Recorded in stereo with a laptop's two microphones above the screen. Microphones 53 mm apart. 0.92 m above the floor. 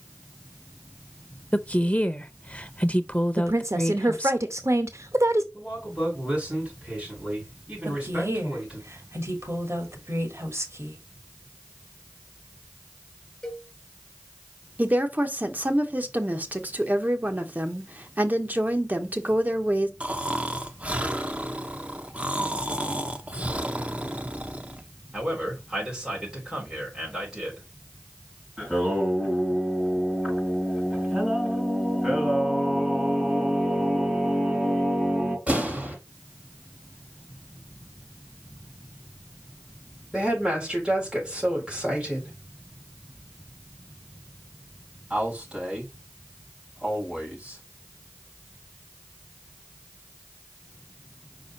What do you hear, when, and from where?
1.5 s a woman speaking: 25° left (ahead or behind), 0.7 m
3.4 s a woman speaking: 75° right (ahead or behind), 0.8 m
5.5 s a man speaking: 25° right (ahead or behind), 5 m
7.8 s a woman speaking: 70° right (ahead or behind), 2.0 m
13.4 s a cowbell: 15° left (ahead or behind), 0.7 m
14.8 s a woman speaking: 35° right (ahead or behind), 0.9 m
20.0 s snoring: 25° right (ahead or behind), 0.8 m
25.1 s a man speaking: 10° right (ahead or behind), 3.5 m
28.6 s singing: 15° right (ahead or behind), 4.5 m
35.5 s an explosion: 20° right (ahead or behind), 4.5 m
40.1 s a woman speaking: 15° right (ahead or behind), 3.5 m
45.1 s a man speaking: 15° right (ahead or behind), 4.5 m